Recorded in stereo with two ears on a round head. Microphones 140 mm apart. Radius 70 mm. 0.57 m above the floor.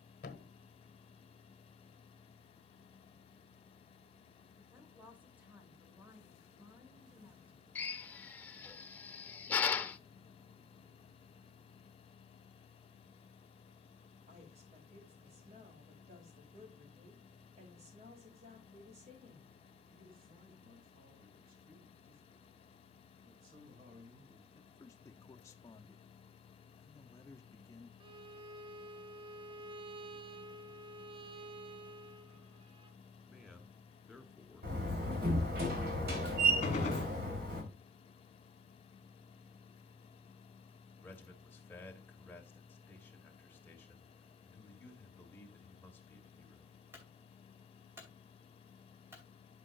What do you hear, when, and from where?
0.2 s a thud: 60° left (ahead or behind), 1.1 m
4.6 s a woman speaking: 10° right (ahead or behind), 2.5 m
7.8 s a drill: 10° left (ahead or behind), 0.5 m
14.3 s a woman speaking: 45° right (ahead or behind), 4 m
19.9 s a man speaking: 60° right (ahead or behind), 3.5 m
24.6 s a man speaking: 20° left (ahead or behind), 0.6 m
28.0 s a violin: 30° right (ahead or behind), 0.6 m
33.3 s a man speaking: 10° right (ahead or behind), 1.4 m
34.6 s a door slam: 65° right (ahead or behind), 2.5 m
36.6 s a gunshot: 45° left (ahead or behind), 1.4 m
41.0 s a man speaking: 15° left (ahead or behind), 2 m
46.9 s a clunk: 15° right (ahead or behind), 2.5 m